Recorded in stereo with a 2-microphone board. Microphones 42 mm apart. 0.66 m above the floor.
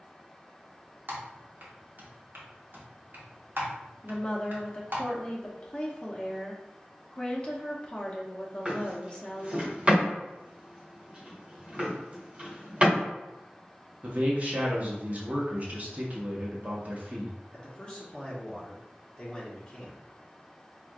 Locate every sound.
1.1 s typing on a keyboard: 55° right (ahead or behind), 0.9 m
4.0 s a woman speaking: 30° left (ahead or behind), 0.8 m
8.7 s a drawer: 25° right (ahead or behind), 1.4 m
14.0 s a man speaking: 40° right (ahead or behind), 1.0 m
17.5 s a man speaking: 25° left (ahead or behind), 1.1 m